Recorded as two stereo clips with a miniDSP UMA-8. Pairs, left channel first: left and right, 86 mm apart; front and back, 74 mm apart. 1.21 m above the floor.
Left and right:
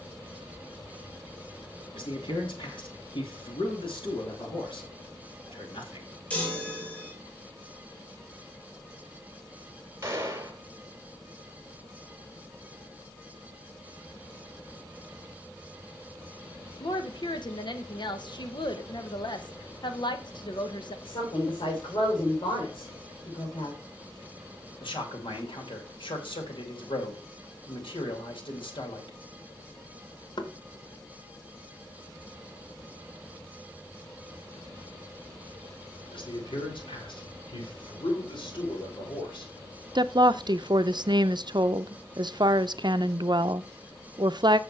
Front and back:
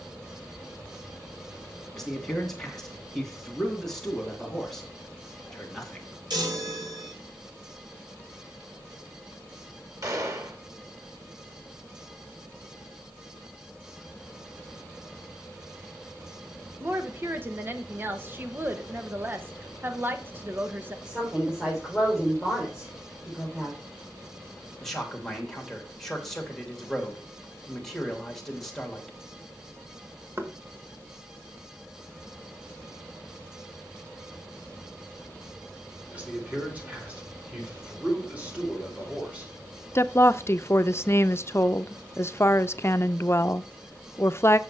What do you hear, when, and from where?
1.9 s a man speaking: 85° left, 3 m
6.3 s a chime: 165° left, 3 m
10.0 s a gunshot: 145° right, 2.0 m
16.8 s a woman speaking: 120° left, 1.1 m
21.1 s a woman speaking: 100° left, 4 m
24.8 s a man speaking: 85° left, 3 m
30.4 s knocking: 120° left, 1.1 m
36.1 s a man speaking: 110° left, 4.5 m
40.0 s a woman speaking: 55° right, 0.5 m